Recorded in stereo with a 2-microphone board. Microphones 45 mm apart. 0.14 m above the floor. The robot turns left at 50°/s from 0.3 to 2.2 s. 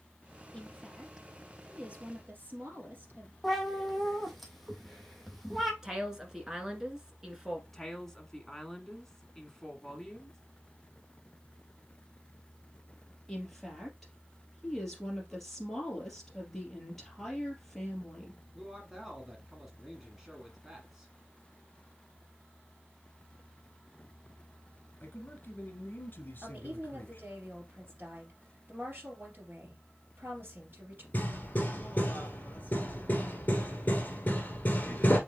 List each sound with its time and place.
0.5 s a woman speaking: 30° left, 2.5 m; by 3.3 s 50° right, 2.5 m
3.4 s a cat meowing: centre (ahead or behind), 1.4 m
5.8 s a woman speaking: 15° right (ahead or behind), 1.5 m
7.7 s a woman speaking: 5° left (ahead or behind), 1.2 m
13.3 s a woman speaking: 5° left (ahead or behind), 3 m
18.6 s a man speaking: 10° right (ahead or behind), 1.4 m
25.0 s a man speaking: 50° left (ahead or behind), 1.7 m
26.4 s a woman speaking: 50° right (ahead or behind), 3 m
31.1 s hammering: 35° left (ahead or behind), 1.8 m